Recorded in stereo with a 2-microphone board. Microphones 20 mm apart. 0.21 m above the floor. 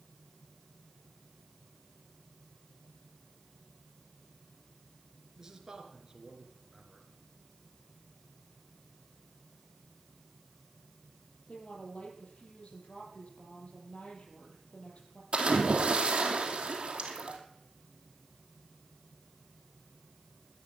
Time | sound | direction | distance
5.4 | a man speaking | 25° right (ahead or behind) | 3.5 m
11.5 | a woman speaking | 80° left | 6 m
15.3 | a splash | 60° right (ahead or behind) | 2.5 m